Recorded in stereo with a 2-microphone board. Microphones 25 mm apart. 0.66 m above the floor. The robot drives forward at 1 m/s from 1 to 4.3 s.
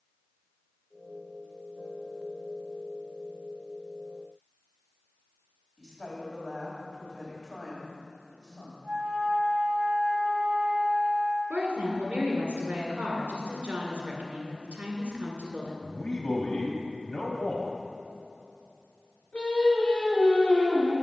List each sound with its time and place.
5.8 s a woman speaking: 30° left (ahead or behind), 2.5 m
8.8 s a flute: 60° right (ahead or behind), 2 m
11.5 s a woman speaking: 70° right (ahead or behind), 1.7 m
15.8 s a man speaking: 40° left (ahead or behind), 0.8 m
19.3 s singing: 60° left (ahead or behind), 1.8 m